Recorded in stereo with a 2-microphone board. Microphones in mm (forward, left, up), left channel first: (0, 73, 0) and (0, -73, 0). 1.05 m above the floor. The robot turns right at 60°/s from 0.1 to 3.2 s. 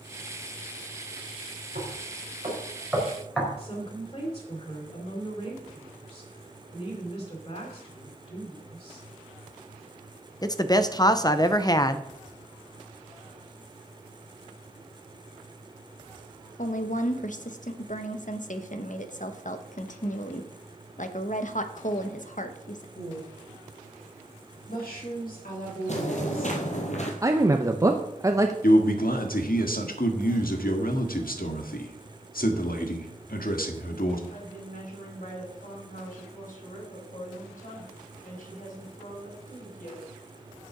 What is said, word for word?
Some complaints were heard among the ratepayers, and even Mister Baxter was dubious. It's the best hoss I've ever had. Only one persistent burning sensation made itself felt continually, like a red-hot coal in his heart, he said. Mm. Mushrooms a la bolognese. I remember the book. I'd like... You will be glad to hear such good news of your relatives, Dorothy, said the lady, addressing her daughter. I've been measuring right at the farmhouse across the river for a long time, and she hasn't thrown a food yet.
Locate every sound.
1.8 s knocking: 80° right, 3.5 m; by 3.5 s 5° left (ahead or behind), 3.5 m
3.6 s a woman speaking: 45° left (ahead or behind), 3.5 m
10.4 s a man speaking: 25° left (ahead or behind), 0.6 m
16.6 s a woman speaking: 60° left (ahead or behind), 1.0 m
22.9 s a woman speaking: 80° left, 4.5 m
25.9 s footsteps: 50° left (ahead or behind), 1.9 m
27.2 s a man speaking: 20° right (ahead or behind), 0.7 m
28.6 s a man speaking: 80° left, 1.7 m
34.3 s a woman speaking: 65° left (ahead or behind), 5.5 m